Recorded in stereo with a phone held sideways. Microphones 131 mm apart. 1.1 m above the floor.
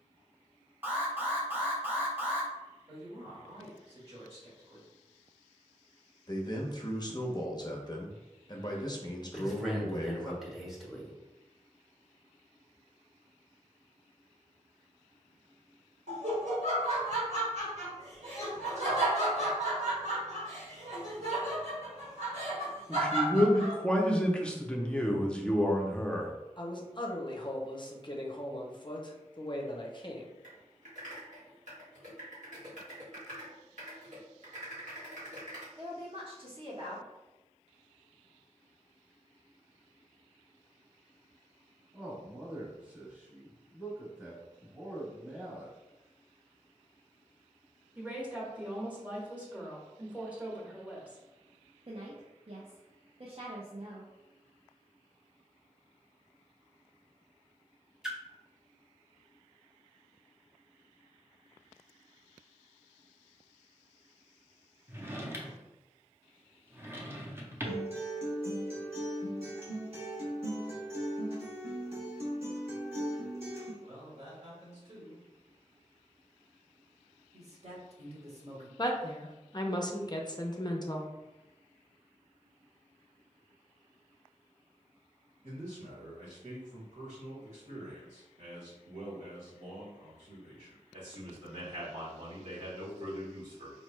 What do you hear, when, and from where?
0.8 s an alarm: 15° right (ahead or behind), 1.1 m
2.9 s a woman speaking: 45° right (ahead or behind), 1.7 m
6.3 s a man speaking: 30° left (ahead or behind), 0.7 m
9.3 s a man speaking: 5° right (ahead or behind), 1.2 m
16.1 s laughter: 60° right (ahead or behind), 1.3 m
22.9 s a man speaking: 10° left (ahead or behind), 0.5 m
26.6 s a man speaking: 35° left (ahead or behind), 0.6 m
30.4 s typing on a keyboard: 75° right (ahead or behind), 1.5 m
35.8 s a woman speaking: 45° right (ahead or behind), 1.4 m
41.9 s a man speaking: 20° right (ahead or behind), 1.3 m
48.0 s a woman speaking: 10° right (ahead or behind), 1.3 m
51.9 s a woman speaking: 50° right (ahead or behind), 0.5 m
58.0 s a splash: 5° right (ahead or behind), 0.7 m
64.9 s a drawer: 20° right (ahead or behind), 0.6 m
67.6 s a guitar: 50° right (ahead or behind), 1.6 m
73.8 s a man speaking: 60° right (ahead or behind), 2.0 m
77.3 s a man speaking: 55° right (ahead or behind), 1.2 m
78.8 s a woman speaking: 35° left (ahead or behind), 0.5 m
85.4 s a man speaking: 70° right (ahead or behind), 1.8 m
90.9 s a man speaking: 65° right (ahead or behind), 2.0 m